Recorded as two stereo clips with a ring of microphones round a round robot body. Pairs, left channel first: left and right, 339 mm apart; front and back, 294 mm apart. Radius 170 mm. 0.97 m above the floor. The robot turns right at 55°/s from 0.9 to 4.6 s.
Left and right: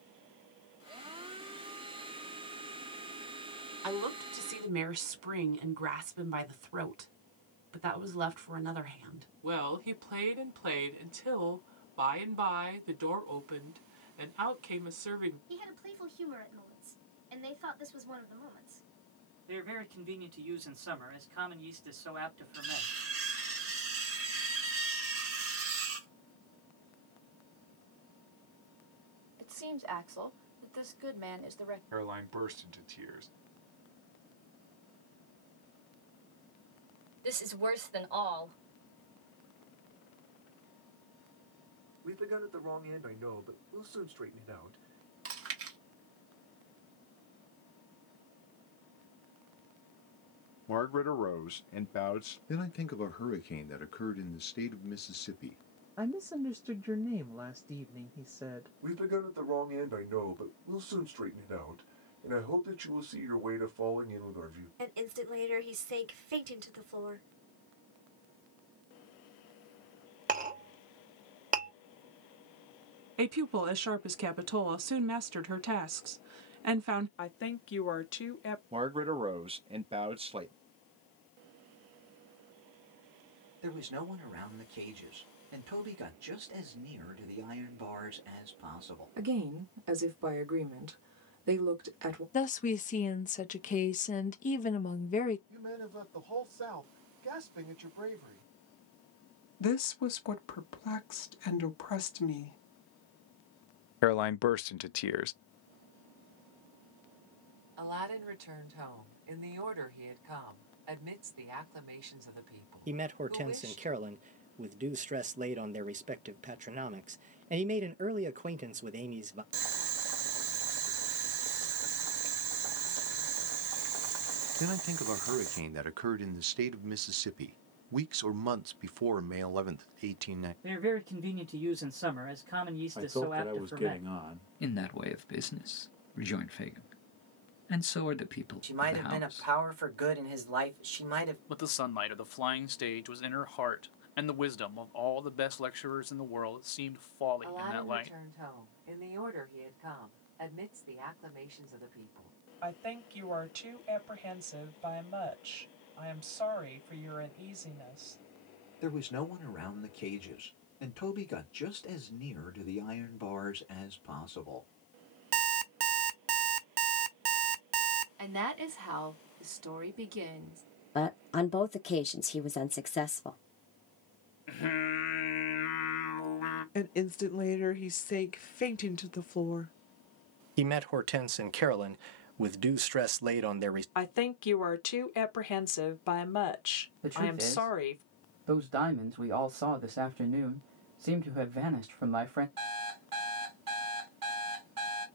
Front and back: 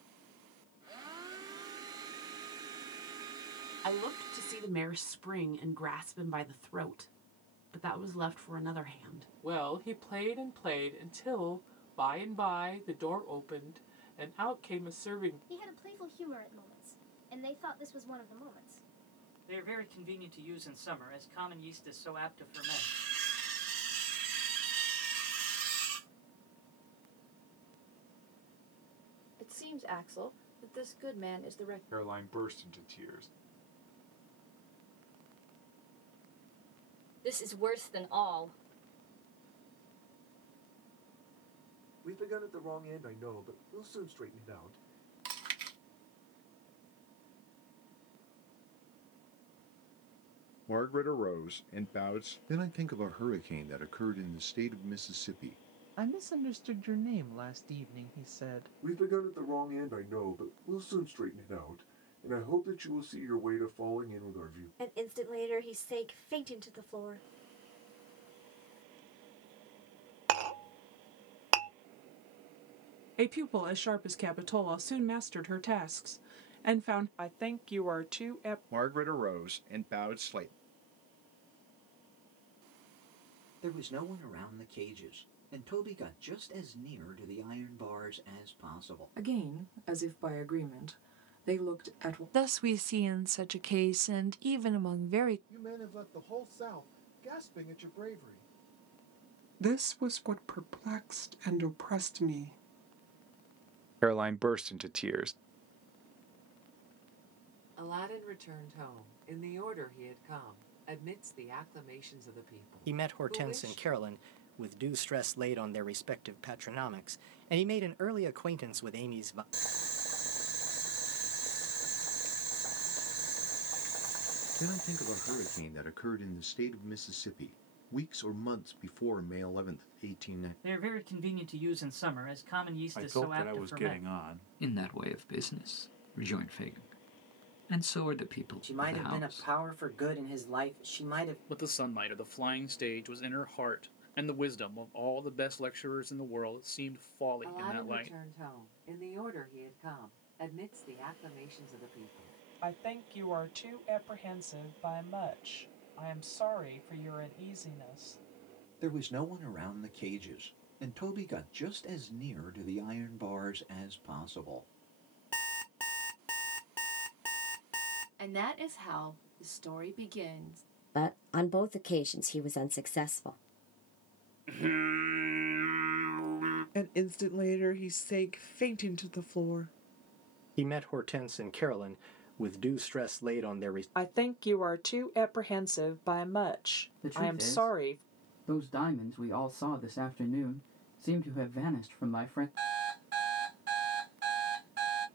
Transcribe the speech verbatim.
I looked to see the mare spring and grasp him by the throat, but that was left for another hand. Well, he played and played until, by and by, the door opened, and out came a serving. He had a playful humor at moments, and they thought this was one of the moments. They are very convenient to use in summer, as common yeast is so apt to ferment. It seems, Axel, that this good man is the wreck. Caroline burst into tears. This is worse than all. We've begun at the wrong end, I know, but we'll soon straighten it out. Margaret arose and bowed. Then I think of a hurricane that occurred in the state of Mississippi. I misunderstood your name last evening, he said. We've begun at the wrong end, I know, but we'll soon straighten it out. And I hope that you will see your way to falling in with our view. An instant later, he sank fainting to the floor. A pupil as sharp as Capitola soon mastered her tasks, and found, I think you are too ep- Margaret arose and bowed slightly. There was no one around the cages, and Toby got just as near to the iron bars as possible. Again, as if by agreement, they looked at... Thus we see in such a case, and even among very... You men have left the whole South gasping at your bravery. This was what perplexed and oppressed me. Caroline burst into tears. Aladdin returned home in the order he had come, amidst the acclamations of the people. He met Hortense and Caroline, with due stress laid on their respective patronymics, and he made an early acquaintance with Amy's... Vi- Then I think of a hurricane that occurred in the state of Mississippi, weeks or months before May eleventh, eighteen ninety. They are very convenient to use in summer, as common yeast I is so apt to ferment. I thought that I was getting on. In that way of business, rejoined Fagin. And so are the people. She might have been a power for good in his life. She might have... But the sunlight of the flying stage was in her heart, and the wisdom of all the best lecturers in the world seemed folly Aladdin in that light. Returned home in the order he had come, amidst the acclamations of the people. I think you are too apprehensive by much. I am sorry for your uneasiness. There was no one around the cages, and Toby got just as near to the iron bars as possible. And that is how the story begins. But on both occasions he was unsuccessful. An instant later he sank fainting to the floor. He met Hortense and Caroline, with due stress laid on their... Res- I think you are too apprehensive by much. The truth I am is, sorry. Those diamonds we all saw this afternoon seem to have vanished from my friend...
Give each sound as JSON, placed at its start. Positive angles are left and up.
{"t": 3.8, "sound": "a woman speaking", "azimuth_deg": -135, "distance_m": 3.0}
{"t": 9.4, "sound": "a woman speaking", "azimuth_deg": -95, "distance_m": 3.5}
{"t": 15.5, "sound": "a woman speaking", "azimuth_deg": -95, "distance_m": 3.5}
{"t": 19.5, "sound": "a man speaking", "azimuth_deg": -130, "distance_m": 2.5}
{"t": 22.5, "sound": "cutlery clinking", "azimuth_deg": -145, "distance_m": 1.3}
{"t": 29.4, "sound": "a woman speaking", "azimuth_deg": -110, "distance_m": 3.5}
{"t": 31.9, "sound": "a man speaking", "azimuth_deg": -95, "distance_m": 3.0}
{"t": 37.2, "sound": "a woman speaking", "azimuth_deg": -105, "distance_m": 2.5}
{"t": 42.0, "sound": "a man speaking", "azimuth_deg": -120, "distance_m": 3.0}
{"t": 45.2, "sound": "chewing", "azimuth_deg": -145, "distance_m": 1.4}
{"t": 50.7, "sound": "a man speaking", "azimuth_deg": 55, "distance_m": 0.6}
{"t": 52.5, "sound": "a man speaking", "azimuth_deg": 140, "distance_m": 0.8}
{"t": 56.0, "sound": "a woman speaking", "azimuth_deg": -175, "distance_m": 0.7}
{"t": 58.8, "sound": "a man speaking", "azimuth_deg": -100, "distance_m": 1.8}
{"t": 64.8, "sound": "a woman speaking", "azimuth_deg": -95, "distance_m": 3.0}
{"t": 70.3, "sound": "a clink", "azimuth_deg": -160, "distance_m": 0.9}
{"t": 73.2, "sound": "a woman speaking", "azimuth_deg": -125, "distance_m": 0.9}
{"t": 77.2, "sound": "a woman speaking", "azimuth_deg": 95, "distance_m": 0.9}
{"t": 78.7, "sound": "a man speaking", "azimuth_deg": -155, "distance_m": 0.7}
{"t": 83.6, "sound": "a man speaking", "azimuth_deg": -105, "distance_m": 1.8}
{"t": 89.2, "sound": "a woman speaking", "azimuth_deg": -125, "distance_m": 2.0}
{"t": 92.3, "sound": "a woman speaking", "azimuth_deg": 155, "distance_m": 0.7}
{"t": 95.5, "sound": "a man speaking", "azimuth_deg": -110, "distance_m": 3.0}
{"t": 99.6, "sound": "a woman speaking", "azimuth_deg": 125, "distance_m": 1.7}
{"t": 104.0, "sound": "a man speaking", "azimuth_deg": 90, "distance_m": 0.5}
{"t": 107.8, "sound": "a woman speaking", "azimuth_deg": -110, "distance_m": 2.5}
{"t": 112.9, "sound": "a man speaking", "azimuth_deg": -155, "distance_m": 0.5}
{"t": 119.5, "sound": "boiling", "azimuth_deg": -120, "distance_m": 1.1}
{"t": 124.6, "sound": "a man speaking", "azimuth_deg": -60, "distance_m": 0.6}
{"t": 130.6, "sound": "a man speaking", "azimuth_deg": -150, "distance_m": 1.5}
{"t": 132.9, "sound": "a man speaking", "azimuth_deg": -165, "distance_m": 1.0}
{"t": 134.6, "sound": "a man speaking", "azimuth_deg": 35, "distance_m": 0.9}
{"t": 138.6, "sound": "a man speaking", "azimuth_deg": -100, "distance_m": 1.9}
{"t": 141.5, "sound": "a man speaking", "azimuth_deg": 60, "distance_m": 0.7}
{"t": 147.4, "sound": "a woman speaking", "azimuth_deg": -110, "distance_m": 2.0}
{"t": 152.6, "sound": "a woman speaking", "azimuth_deg": -105, "distance_m": 4.0}
{"t": 158.8, "sound": "a man speaking", "azimuth_deg": 105, "distance_m": 2.0}
{"t": 165.3, "sound": "an alarm clock", "azimuth_deg": -85, "distance_m": 0.7}
{"t": 168.2, "sound": "a woman speaking", "azimuth_deg": -120, "distance_m": 2.5}
{"t": 170.9, "sound": "a woman speaking", "azimuth_deg": 35, "distance_m": 0.6}
{"t": 174.5, "sound": "singing", "azimuth_deg": 115, "distance_m": 1.2}
{"t": 176.8, "sound": "a woman speaking", "azimuth_deg": 40, "distance_m": 0.8}
{"t": 180.6, "sound": "a man speaking", "azimuth_deg": -95, "distance_m": 0.6}
{"t": 183.9, "sound": "a woman speaking", "azimuth_deg": 75, "distance_m": 1.3}
{"t": 187.0, "sound": "a man speaking", "azimuth_deg": -80, "distance_m": 1.3}
{"t": 192.6, "sound": "an alarm clock", "azimuth_deg": -120, "distance_m": 2.5}